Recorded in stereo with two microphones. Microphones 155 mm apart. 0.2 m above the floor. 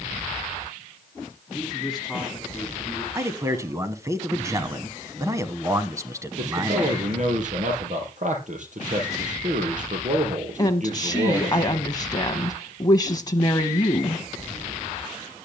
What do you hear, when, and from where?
1.5 s a man speaking: centre (ahead or behind), 2.0 m
3.1 s a man speaking: 20° right (ahead or behind), 1.3 m
6.4 s a man speaking: 60° right (ahead or behind), 4.5 m
10.6 s a woman speaking: 30° left (ahead or behind), 1.1 m